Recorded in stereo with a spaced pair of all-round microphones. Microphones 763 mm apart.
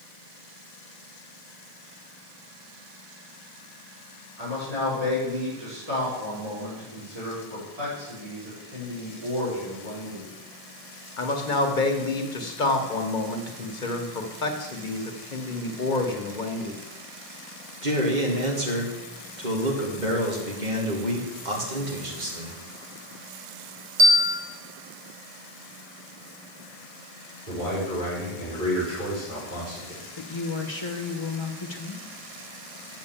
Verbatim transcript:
I must now beg thee to stop for a moment to consider perplexities attending the origin of language. I must now beg leave to stop one moment to consider perplexities attending the origin of language. Jerry, in answer to a look of Barrows, began to weep ostentatiously. The wide variety and greater choice now possible. But you are sure you will not return?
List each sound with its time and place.
4.4 s a man speaking: 50° right (ahead or behind), 5.5 m
11.2 s a man speaking: 75° left (ahead or behind), 1.6 m
17.8 s a man speaking: 65° right (ahead or behind), 2.5 m
24.0 s a bell: 55° right (ahead or behind), 1.3 m
27.5 s a man speaking: 90° right, 6 m
30.2 s a woman speaking: 35° left (ahead or behind), 1.3 m